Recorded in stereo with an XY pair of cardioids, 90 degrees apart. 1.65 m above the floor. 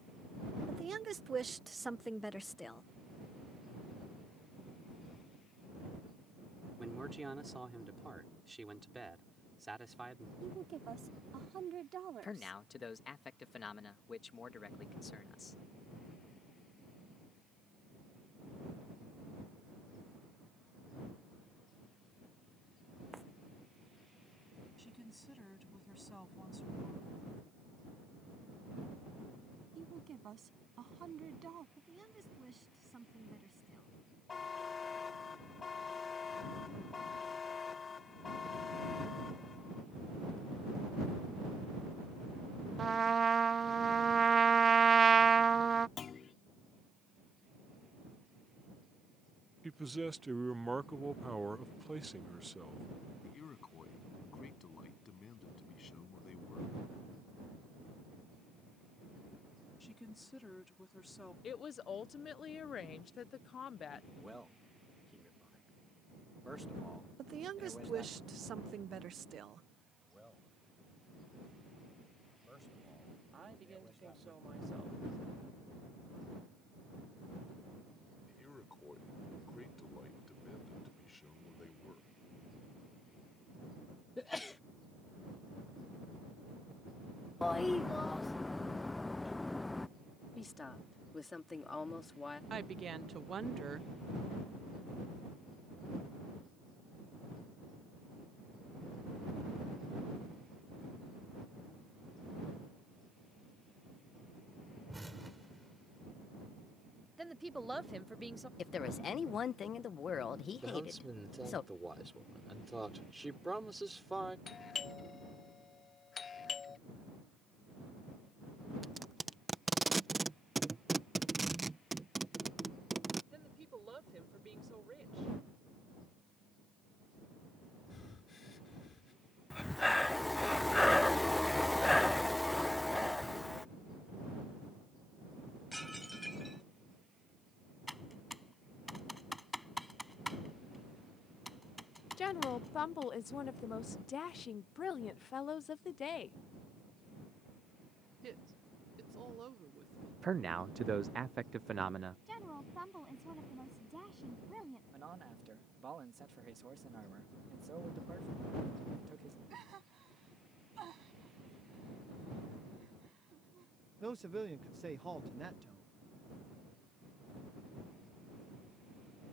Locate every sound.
0.7 s a woman speaking: 60° right; by 2.8 s 25° left
6.8 s a man speaking: 15° right
10.4 s a woman speaking: 70° right
12.2 s a man speaking: 45° left
23.1 s footsteps: 10° right
24.8 s a woman speaking: 5° left
29.8 s a woman speaking: 60° right
31.8 s a woman speaking: 30° right
34.3 s a buzzer: 45° left
42.8 s a trumpet: 40° right
46.0 s a clunk: 55° left
49.6 s a man speaking: 20° right
53.2 s a man speaking: 55° left
59.8 s a woman speaking: 15° left
61.4 s a woman speaking: 60° left
64.1 s a man speaking: 5° right
67.2 s a woman speaking: 65° right
70.0 s a man speaking: 5° left
73.3 s a woman speaking: 50° right
78.3 s a man speaking: 25° left
84.2 s a sneeze: 20° left
87.4 s a toilet flushing: 20° left
90.4 s a woman speaking: 30° left
92.5 s a woman speaking: 50° right
104.9 s an explosion: 15° right
107.2 s a woman speaking: 10° right
108.6 s a woman speaking: 60° left
110.6 s a man speaking: 10° right
114.5 s a doorbell: 50° left
118.8 s tape being pulled: 20° right
123.3 s a woman speaking: 35° right
127.9 s breathing: 45° left
129.5 s breathing: 15° left
135.7 s dishes clattering: straight ahead
137.9 s typing on a keyboard: 5° left
142.2 s a woman speaking: 60° left
148.2 s a woman speaking: 70° right
150.2 s a man speaking: 45° right
152.3 s a woman speaking: 5° right
154.9 s a man speaking: 50° right
159.5 s a gasp: 70° right
164.0 s a man speaking: 30° right